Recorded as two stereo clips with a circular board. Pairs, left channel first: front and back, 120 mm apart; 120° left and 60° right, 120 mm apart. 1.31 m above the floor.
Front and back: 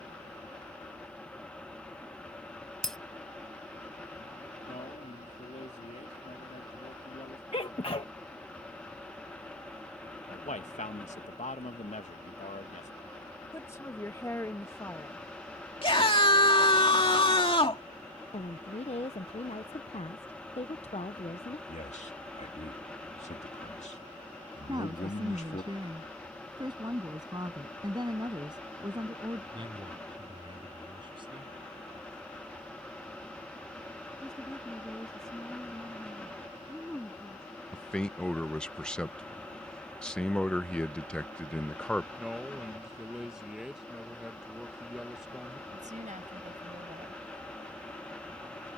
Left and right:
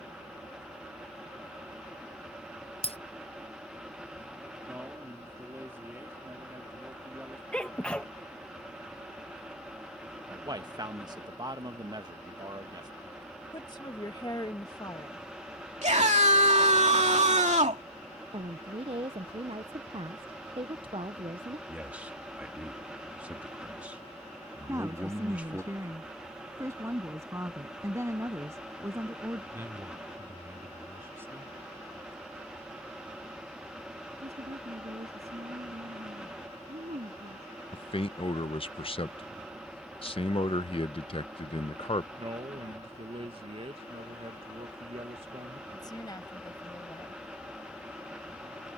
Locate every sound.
2.8 s breaking glass: 85° left
4.7 s a man speaking: 15° left
7.5 s a sneeze: 40° left
10.3 s a man speaking: 5° right
13.5 s a woman speaking: 65° left
15.8 s a scream: 45° right
18.3 s a woman speaking: 25° right
21.7 s a man speaking: 20° left
24.6 s a woman speaking: 125° right
29.5 s a man speaking: 130° right
34.2 s a woman speaking: 85° right
37.7 s a man speaking: 80° left
42.2 s a man speaking: 95° right
45.7 s a woman speaking: 175° left